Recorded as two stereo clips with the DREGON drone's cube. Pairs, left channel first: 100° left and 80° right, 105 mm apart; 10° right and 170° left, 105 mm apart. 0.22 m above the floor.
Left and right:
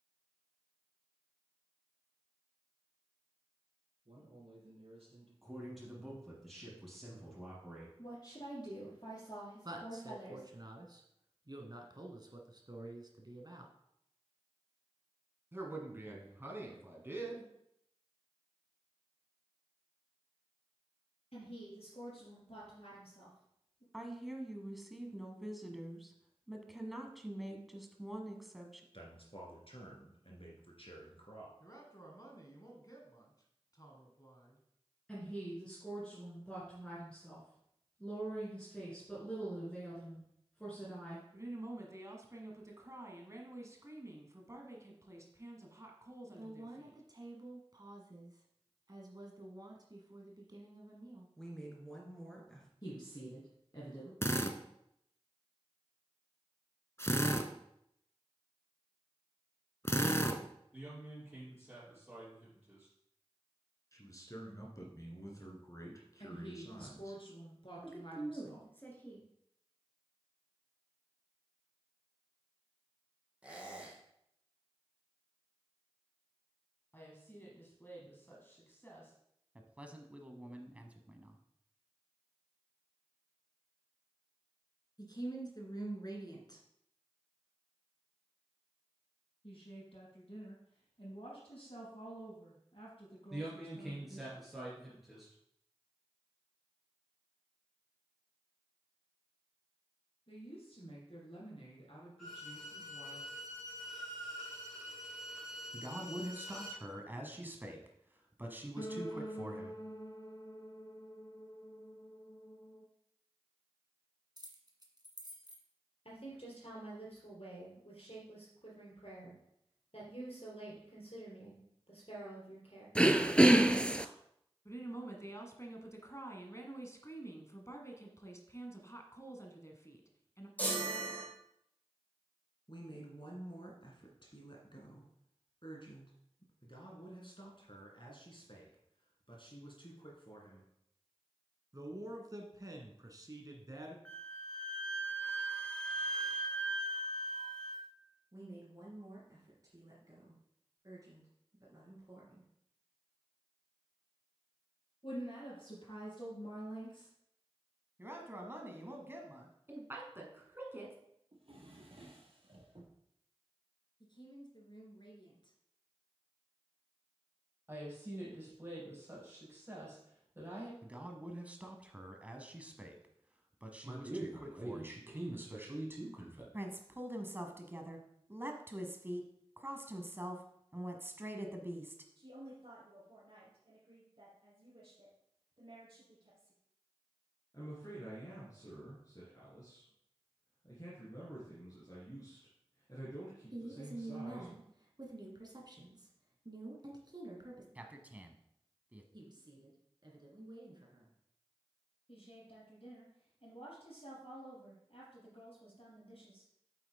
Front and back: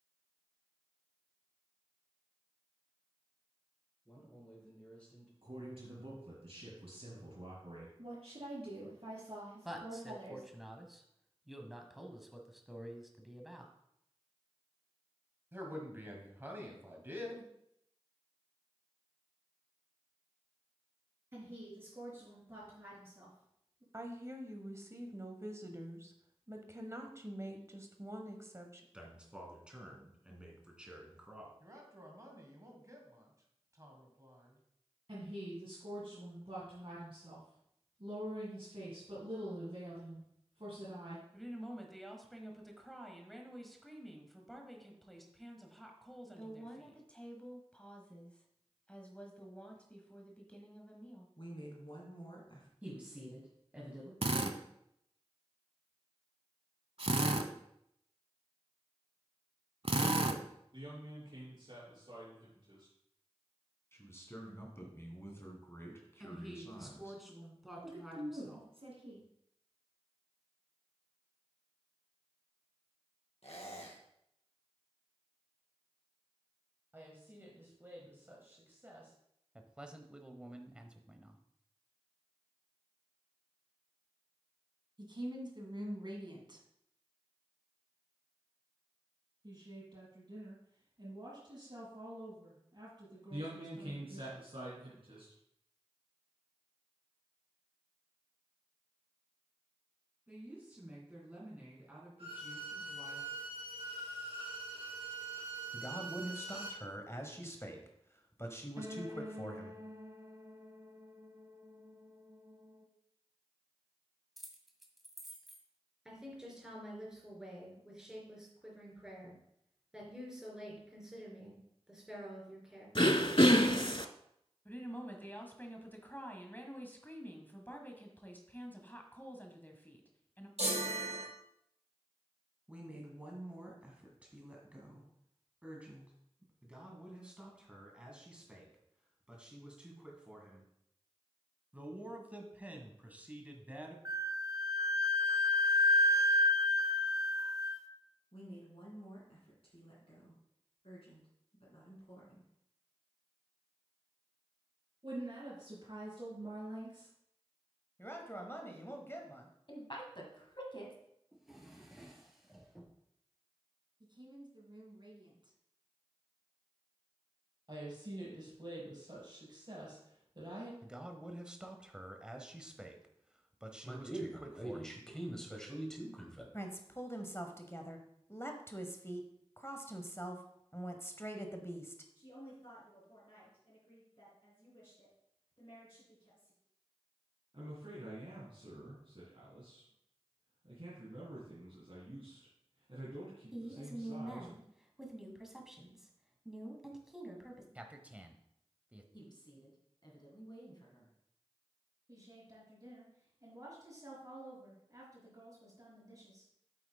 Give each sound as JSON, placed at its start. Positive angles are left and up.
{"t": 4.0, "sound": "a man speaking", "azimuth_deg": -85, "distance_m": 3.5}
{"t": 5.4, "sound": "a man speaking", "azimuth_deg": -170, "distance_m": 5.0}
{"t": 8.0, "sound": "a woman speaking", "azimuth_deg": 150, "distance_m": 4.5}
{"t": 9.7, "sound": "a man speaking", "azimuth_deg": -105, "distance_m": 1.4}
{"t": 15.5, "sound": "a man speaking", "azimuth_deg": -135, "distance_m": 1.9}
{"t": 21.3, "sound": "a woman speaking", "azimuth_deg": 110, "distance_m": 4.0}
{"t": 23.9, "sound": "a woman speaking", "azimuth_deg": -165, "distance_m": 1.1}
{"t": 28.9, "sound": "a man speaking", "azimuth_deg": 90, "distance_m": 2.5}
{"t": 31.6, "sound": "a man speaking", "azimuth_deg": 130, "distance_m": 2.0}
{"t": 35.1, "sound": "a woman speaking", "azimuth_deg": 180, "distance_m": 3.0}
{"t": 41.3, "sound": "a woman speaking", "azimuth_deg": -100, "distance_m": 1.6}
{"t": 46.3, "sound": "a woman speaking", "azimuth_deg": -85, "distance_m": 1.3}
{"t": 51.4, "sound": "a woman speaking", "azimuth_deg": 15, "distance_m": 3.0}
{"t": 52.8, "sound": "a woman speaking", "azimuth_deg": 100, "distance_m": 2.0}
{"t": 54.2, "sound": "a drill", "azimuth_deg": 160, "distance_m": 0.7}
{"t": 60.7, "sound": "a man speaking", "azimuth_deg": -160, "distance_m": 5.5}
{"t": 63.9, "sound": "a man speaking", "azimuth_deg": 50, "distance_m": 2.5}
{"t": 66.2, "sound": "a woman speaking", "azimuth_deg": 80, "distance_m": 2.5}
{"t": 67.8, "sound": "a woman speaking", "azimuth_deg": 170, "distance_m": 2.5}
{"t": 73.4, "sound": "a squeak", "azimuth_deg": 0, "distance_m": 3.0}
{"t": 76.9, "sound": "a woman speaking", "azimuth_deg": 135, "distance_m": 1.5}
{"t": 79.5, "sound": "a man speaking", "azimuth_deg": -125, "distance_m": 1.0}
{"t": 85.0, "sound": "a woman speaking", "azimuth_deg": 140, "distance_m": 1.9}
{"t": 89.4, "sound": "a woman speaking", "azimuth_deg": 125, "distance_m": 5.5}
{"t": 93.3, "sound": "a man speaking", "azimuth_deg": -165, "distance_m": 3.0}
{"t": 100.3, "sound": "a woman speaking", "azimuth_deg": 95, "distance_m": 3.0}
{"t": 102.2, "sound": "a violin", "azimuth_deg": -170, "distance_m": 4.5}
{"t": 105.7, "sound": "a man speaking", "azimuth_deg": -35, "distance_m": 1.3}
{"t": 108.8, "sound": "a piano", "azimuth_deg": 130, "distance_m": 1.0}
{"t": 114.4, "sound": "keys jangling", "azimuth_deg": -100, "distance_m": 1.4}
{"t": 116.0, "sound": "a woman speaking", "azimuth_deg": 85, "distance_m": 4.0}
{"t": 123.0, "sound": "throat clearing", "azimuth_deg": 20, "distance_m": 0.6}
{"t": 124.7, "sound": "a woman speaking", "azimuth_deg": 55, "distance_m": 1.4}
{"t": 130.6, "sound": "a chime", "azimuth_deg": 175, "distance_m": 4.5}
{"t": 132.7, "sound": "a woman speaking", "azimuth_deg": 95, "distance_m": 1.6}
{"t": 136.6, "sound": "a man speaking", "azimuth_deg": 90, "distance_m": 2.5}
{"t": 141.7, "sound": "a man speaking", "azimuth_deg": -120, "distance_m": 1.5}
{"t": 144.1, "sound": "a flute", "azimuth_deg": 175, "distance_m": 0.7}
{"t": 148.3, "sound": "a woman speaking", "azimuth_deg": -25, "distance_m": 3.0}
{"t": 155.0, "sound": "a woman speaking", "azimuth_deg": 130, "distance_m": 5.0}
{"t": 158.0, "sound": "a man speaking", "azimuth_deg": -45, "distance_m": 1.4}
{"t": 159.7, "sound": "a woman speaking", "azimuth_deg": -20, "distance_m": 2.0}
{"t": 161.3, "sound": "a drawer", "azimuth_deg": -105, "distance_m": 2.0}
{"t": 164.0, "sound": "a woman speaking", "azimuth_deg": 135, "distance_m": 2.5}
{"t": 167.7, "sound": "a woman speaking", "azimuth_deg": -145, "distance_m": 5.5}
{"t": 170.8, "sound": "a man speaking", "azimuth_deg": -125, "distance_m": 1.0}
{"t": 173.8, "sound": "a man speaking", "azimuth_deg": -85, "distance_m": 1.7}
{"t": 176.5, "sound": "a woman speaking", "azimuth_deg": -45, "distance_m": 1.1}
{"t": 182.2, "sound": "a woman speaking", "azimuth_deg": -50, "distance_m": 3.5}
{"t": 187.5, "sound": "a man speaking", "azimuth_deg": 150, "distance_m": 3.0}
{"t": 193.5, "sound": "a woman speaking", "azimuth_deg": -105, "distance_m": 2.0}
{"t": 197.8, "sound": "a man speaking", "azimuth_deg": -130, "distance_m": 1.0}
{"t": 199.1, "sound": "a woman speaking", "azimuth_deg": -45, "distance_m": 2.5}
{"t": 202.1, "sound": "a woman speaking", "azimuth_deg": 115, "distance_m": 5.0}